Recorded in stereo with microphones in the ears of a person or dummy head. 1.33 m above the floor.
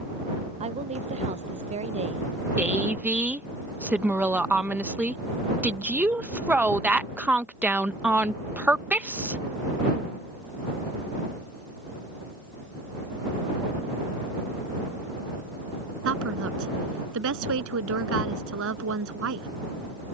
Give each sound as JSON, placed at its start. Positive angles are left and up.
{"t": 0.6, "sound": "a woman speaking", "side_deg": -35}
{"t": 2.6, "sound": "a woman speaking", "side_deg": -10}
{"t": 16.1, "sound": "a woman speaking", "side_deg": -75}